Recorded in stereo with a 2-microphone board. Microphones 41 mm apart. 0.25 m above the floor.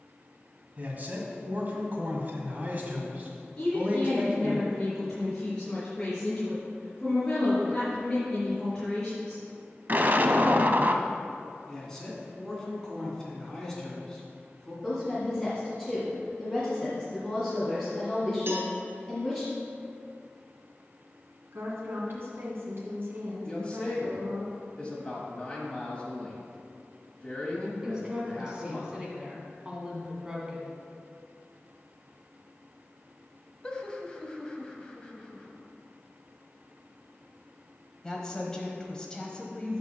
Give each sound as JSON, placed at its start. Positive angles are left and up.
{"t": 0.8, "sound": "a man speaking", "side_deg": -40, "distance_m": 1.9}
{"t": 3.6, "sound": "a woman speaking", "side_deg": 35, "distance_m": 3.0}
{"t": 9.9, "sound": "an explosion", "side_deg": -45, "distance_m": 0.5}
{"t": 11.7, "sound": "a man speaking", "side_deg": 10, "distance_m": 2.5}
{"t": 14.8, "sound": "a woman speaking", "side_deg": 20, "distance_m": 1.9}
{"t": 18.5, "sound": "a cowbell", "side_deg": -55, "distance_m": 1.2}
{"t": 21.5, "sound": "a woman speaking", "side_deg": -60, "distance_m": 2.5}
{"t": 23.4, "sound": "a man speaking", "side_deg": 20, "distance_m": 1.4}
{"t": 27.8, "sound": "a woman speaking", "side_deg": -20, "distance_m": 2.5}
{"t": 33.6, "sound": "laughter", "side_deg": 20, "distance_m": 1.1}
{"t": 38.0, "sound": "a woman speaking", "side_deg": 15, "distance_m": 1.1}